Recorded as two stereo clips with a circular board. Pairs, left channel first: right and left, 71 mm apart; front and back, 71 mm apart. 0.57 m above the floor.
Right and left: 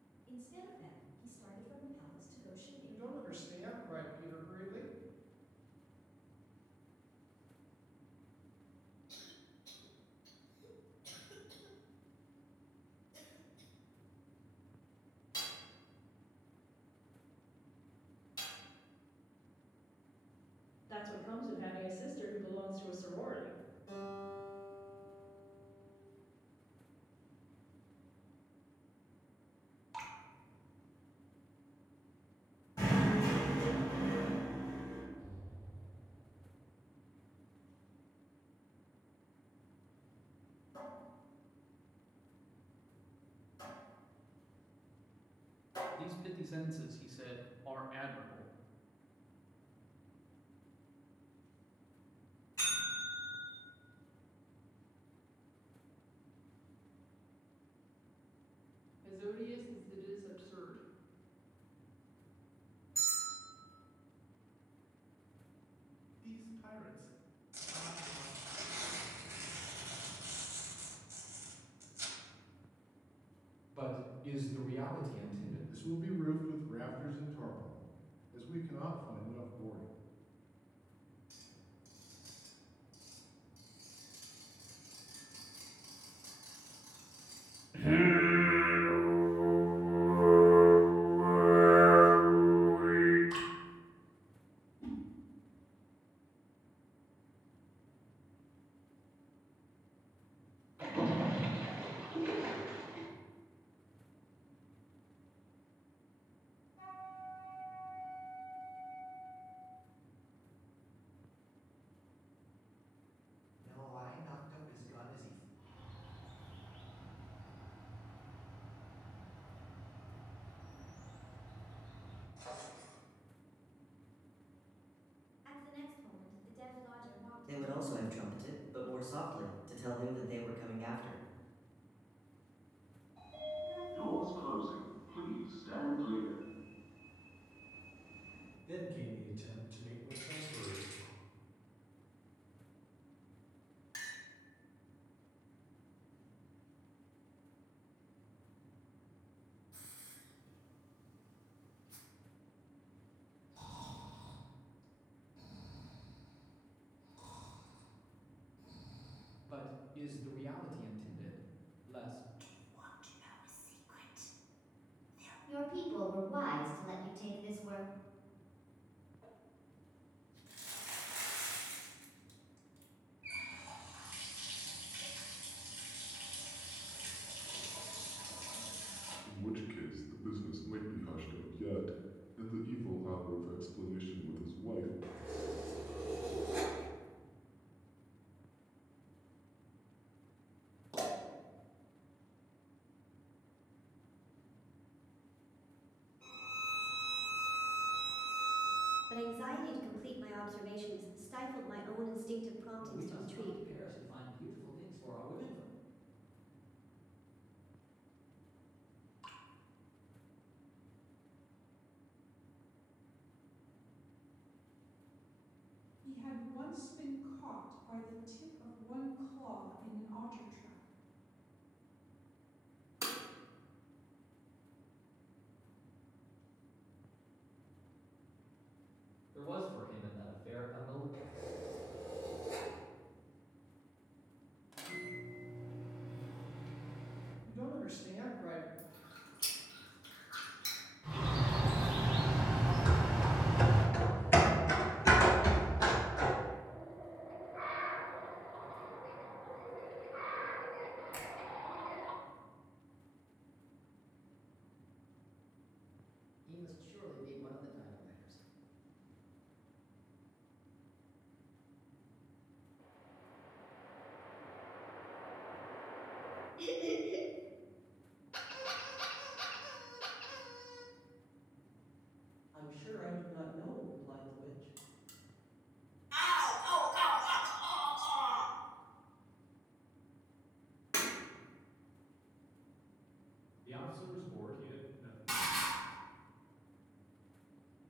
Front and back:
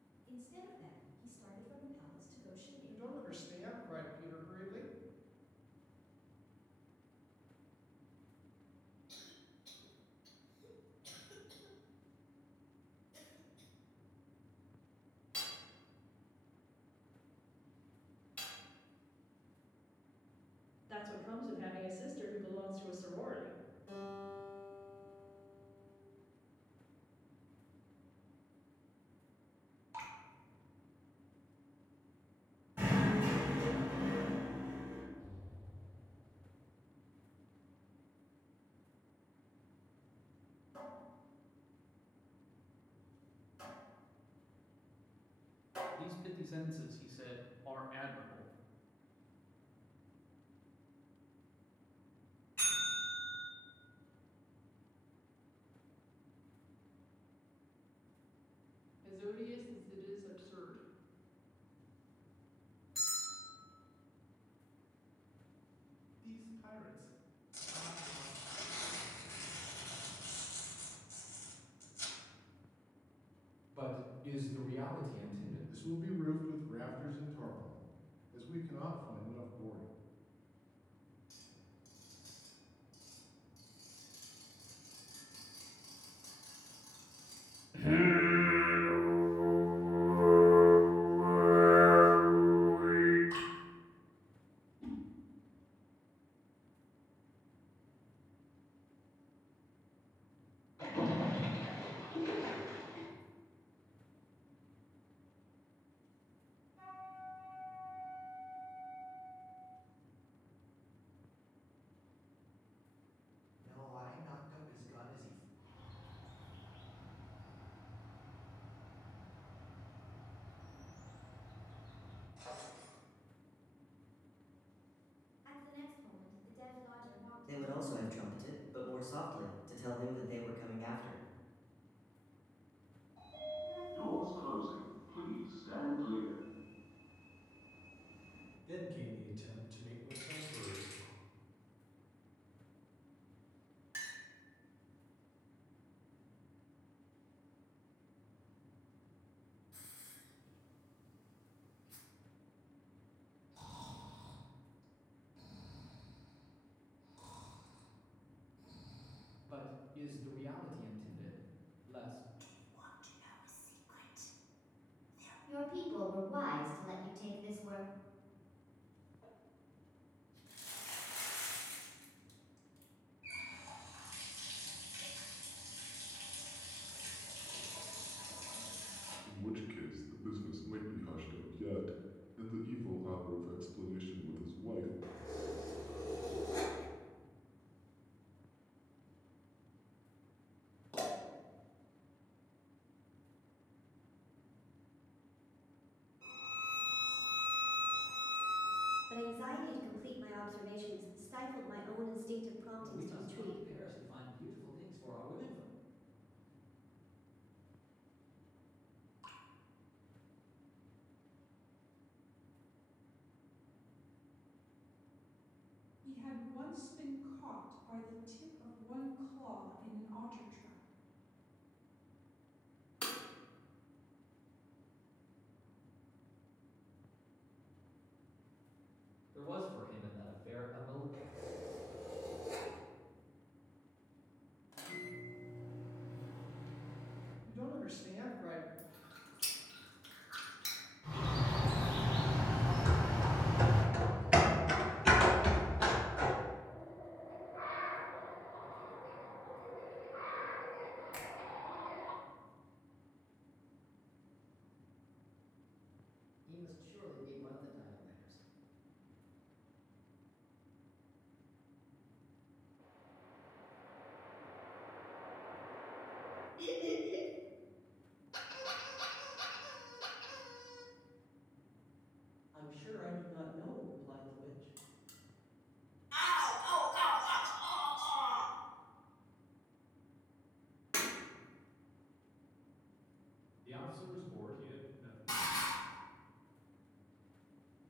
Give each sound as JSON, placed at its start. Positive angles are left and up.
{"t": 0.3, "sound": "a woman speaking", "azimuth_deg": -35, "distance_m": 1.7}
{"t": 2.9, "sound": "a man speaking", "azimuth_deg": 80, "distance_m": 0.8}
{"t": 9.1, "sound": "a cough", "azimuth_deg": -85, "distance_m": 1.9}
{"t": 15.3, "sound": "hammering", "azimuth_deg": -70, "distance_m": 0.9}
{"t": 20.9, "sound": "a woman speaking", "azimuth_deg": -95, "distance_m": 1.3}
{"t": 23.9, "sound": "a guitar", "azimuth_deg": -60, "distance_m": 1.9}
{"t": 29.9, "sound": "dripping", "azimuth_deg": 180, "distance_m": 0.8}
{"t": 32.8, "sound": "knocking", "azimuth_deg": -120, "distance_m": 1.1}
{"t": 35.2, "sound": "an explosion", "azimuth_deg": -60, "distance_m": 1.5}
{"t": 40.7, "sound": "a cupboard door", "azimuth_deg": -95, "distance_m": 1.8}
{"t": 46.0, "sound": "a man speaking", "azimuth_deg": 25, "distance_m": 0.6}
{"t": 52.6, "sound": "a bell", "azimuth_deg": -60, "distance_m": 1.7}
{"t": 59.0, "sound": "a woman speaking", "azimuth_deg": 105, "distance_m": 0.9}
{"t": 63.0, "sound": "a bell", "azimuth_deg": -95, "distance_m": 1.7}
{"t": 66.2, "sound": "a man speaking", "azimuth_deg": -25, "distance_m": 1.2}
{"t": 67.5, "sound": "tearing paper", "azimuth_deg": 45, "distance_m": 0.5}
{"t": 73.7, "sound": "a man speaking", "azimuth_deg": 150, "distance_m": 1.0}
{"t": 75.7, "sound": "a man speaking", "azimuth_deg": -40, "distance_m": 1.4}
{"t": 81.3, "sound": "a clink", "azimuth_deg": 35, "distance_m": 0.9}
{"t": 87.7, "sound": "singing", "azimuth_deg": 150, "distance_m": 0.7}
{"t": 93.3, "sound": "dripping", "azimuth_deg": 10, "distance_m": 1.4}
{"t": 94.8, "sound": "a whoosh", "azimuth_deg": -85, "distance_m": 1.1}
{"t": 100.8, "sound": "a splash", "azimuth_deg": 35, "distance_m": 1.3}
{"t": 106.8, "sound": "a flute", "azimuth_deg": -110, "distance_m": 1.7}
{"t": 113.6, "sound": "a man speaking", "azimuth_deg": -65, "distance_m": 1.9}
{"t": 115.5, "sound": "a bird", "azimuth_deg": -20, "distance_m": 1.1}
{"t": 122.4, "sound": "a drawer", "azimuth_deg": -95, "distance_m": 1.8}
{"t": 125.5, "sound": "a woman speaking", "azimuth_deg": -10, "distance_m": 1.3}
{"t": 127.5, "sound": "a man speaking", "azimuth_deg": 40, "distance_m": 1.3}
{"t": 133.2, "sound": "a sliding door", "azimuth_deg": -10, "distance_m": 1.3}
{"t": 138.7, "sound": "a man speaking", "azimuth_deg": 105, "distance_m": 1.2}
{"t": 140.1, "sound": "a rattle", "azimuth_deg": -90, "distance_m": 1.5}
{"t": 143.9, "sound": "a clink", "azimuth_deg": -125, "distance_m": 0.6}
{"t": 149.7, "sound": "a hiss", "azimuth_deg": -85, "distance_m": 1.6}
{"t": 153.5, "sound": "snoring", "azimuth_deg": -90, "distance_m": 1.7}
{"t": 159.5, "sound": "a man speaking", "azimuth_deg": -165, "distance_m": 0.7}
{"t": 162.4, "sound": "whispering", "azimuth_deg": 15, "distance_m": 0.8}
{"t": 165.5, "sound": "a woman speaking", "azimuth_deg": -110, "distance_m": 1.1}
{"t": 169.2, "sound": "crumpling", "azimuth_deg": 40, "distance_m": 1.1}
{"t": 173.2, "sound": "a running tap", "azimuth_deg": 145, "distance_m": 1.0}
{"t": 179.3, "sound": "a man speaking", "azimuth_deg": -130, "distance_m": 0.6}
{"t": 185.0, "sound": "keys jangling", "azimuth_deg": 30, "distance_m": 0.7}
{"t": 190.9, "sound": "a pop", "azimuth_deg": 55, "distance_m": 0.8}
{"t": 196.2, "sound": "a violin", "azimuth_deg": -30, "distance_m": 0.9}
{"t": 199.1, "sound": "a woman speaking", "azimuth_deg": 170, "distance_m": 0.7}
{"t": 202.8, "sound": "a man speaking", "azimuth_deg": -75, "distance_m": 0.9}
{"t": 209.2, "sound": "dripping", "azimuth_deg": -170, "distance_m": 0.7}
{"t": 216.0, "sound": "a woman speaking", "azimuth_deg": -65, "distance_m": 1.5}
{"t": 223.0, "sound": "breaking glass", "azimuth_deg": 70, "distance_m": 0.6}
{"t": 229.3, "sound": "a man speaking", "azimuth_deg": -30, "distance_m": 1.8}
{"t": 231.1, "sound": "keys jangling", "azimuth_deg": -100, "distance_m": 1.5}
{"t": 234.7, "sound": "a microwave", "azimuth_deg": 5, "distance_m": 0.5}
{"t": 237.4, "sound": "a man speaking", "azimuth_deg": -65, "distance_m": 1.6}
{"t": 238.8, "sound": "chewing", "azimuth_deg": -95, "distance_m": 1.3}
{"t": 241.0, "sound": "a bird", "azimuth_deg": 40, "distance_m": 1.1}
{"t": 242.8, "sound": "running footsteps", "azimuth_deg": 155, "distance_m": 0.9}
{"t": 246.6, "sound": "a bird", "azimuth_deg": 0, "distance_m": 1.1}
{"t": 251.1, "sound": "a finger snap", "azimuth_deg": -120, "distance_m": 0.5}
{"t": 256.5, "sound": "a man speaking", "azimuth_deg": 165, "distance_m": 1.3}
{"t": 262.8, "sound": "a whoosh", "azimuth_deg": -130, "distance_m": 0.6}
{"t": 266.6, "sound": "laughter", "azimuth_deg": 150, "distance_m": 0.9}
{"t": 268.3, "sound": "a squeak", "azimuth_deg": -20, "distance_m": 0.6}
{"t": 272.5, "sound": "a woman speaking", "azimuth_deg": -65, "distance_m": 1.4}
{"t": 274.8, "sound": "a buzzer", "azimuth_deg": 130, "distance_m": 0.7}
{"t": 276.1, "sound": "a shout", "azimuth_deg": 45, "distance_m": 1.2}
{"t": 280.9, "sound": "breaking glass", "azimuth_deg": -50, "distance_m": 1.4}
{"t": 283.6, "sound": "a man speaking", "azimuth_deg": -100, "distance_m": 1.4}
{"t": 285.3, "sound": "dishes clattering", "azimuth_deg": 0, "distance_m": 0.6}